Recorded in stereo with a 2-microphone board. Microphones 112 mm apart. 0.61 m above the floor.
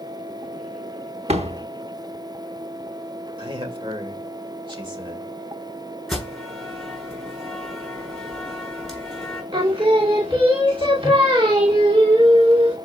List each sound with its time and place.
1.3 s a door slam: 70° right (ahead or behind), 0.9 m
3.4 s a man speaking: 45° right (ahead or behind), 1.7 m
6.1 s an alarm: centre (ahead or behind), 4.5 m
9.5 s singing: 50° right (ahead or behind), 1.9 m